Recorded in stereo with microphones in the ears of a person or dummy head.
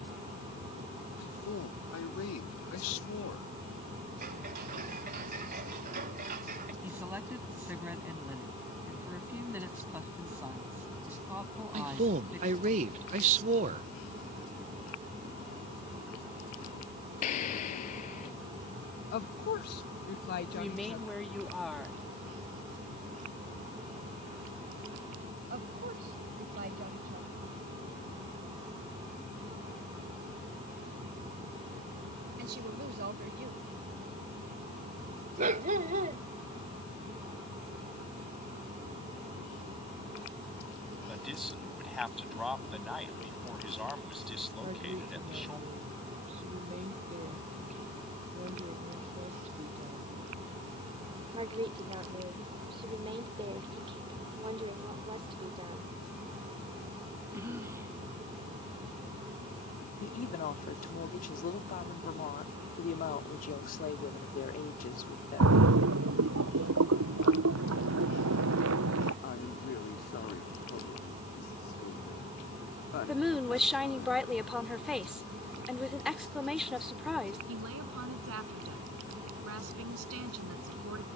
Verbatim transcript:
Oh, Irene, I swore. He selected the cigarette and lit it, and for a few minutes puffed in silence. His thoughtful eyes... I fooled, I raved, I swore. Of course, replied Johnny. Remain Chuck. Where you are. Of course, replied Johnny Chuck. And she will lose all her youth. Madison would have to drop the knife before his arm was dislocated at the shoulder. She remained there, wondering what was to be done. Marguerite did not move. She remained there, thinking, wondering what was to be done. He even offered to mortgage his little farm in Vermont for the amount which young slave women of their ages would pay. I'm really sorry. But the moon was shining brightly upon her face, and with an exclamation of surprise, he lay upon its afterdeck, grasping the stanchion that supported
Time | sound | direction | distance
1.2 | a man speaking | 75° left (ahead or behind) | ?
4.2 | ticking | 50° right (ahead or behind) | ?
6.8 | a woman speaking | 15° right (ahead or behind) | ?
11.7 | a man speaking | 40° right (ahead or behind) | ?
17.2 | an explosion | 35° left (ahead or behind) | ?
19.1 | a woman speaking | 55° left (ahead or behind) | ?
20.5 | a woman speaking | centre (ahead or behind) | ?
25.5 | a woman speaking | 50° right (ahead or behind) | ?
32.4 | a woman speaking | 55° right (ahead or behind) | ?
35.4 | a dog barking | 45° right (ahead or behind) | ?
41.1 | a man speaking | 5° right (ahead or behind) | ?
44.6 | a woman speaking | 40° right (ahead or behind) | ?
51.3 | a woman speaking | 30° right (ahead or behind) | ?
57.3 | a cough | 15° right (ahead or behind) | ?
60.0 | a woman speaking | 45° left (ahead or behind) | ?
65.4 | a splash | 70° right (ahead or behind) | ?
69.2 | a woman speaking | 55° left (ahead or behind) | ?
73.1 | a woman speaking | 5° right (ahead or behind) | ?
77.5 | a woman speaking | 80° right | ?